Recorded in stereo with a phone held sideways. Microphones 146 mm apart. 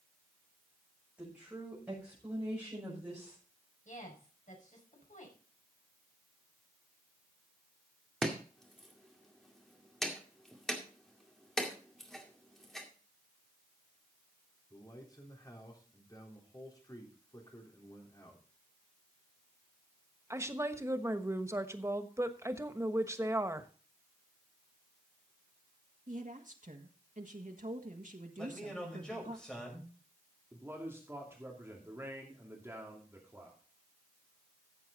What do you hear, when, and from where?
1.2 s a woman speaking: 10° right (ahead or behind), 6 m; by 3.4 s 25° right (ahead or behind), 5.5 m
3.9 s a woman speaking: 60° left (ahead or behind), 5.5 m
8.2 s chopping: centre (ahead or behind), 2 m
14.7 s a man speaking: 25° left (ahead or behind), 3.5 m
20.3 s a woman speaking: 20° right (ahead or behind), 1.1 m
26.1 s a woman speaking: 60° right (ahead or behind), 1.7 m
28.4 s a man speaking: 5° left (ahead or behind), 5.5 m
30.5 s a man speaking: 15° right (ahead or behind), 2.5 m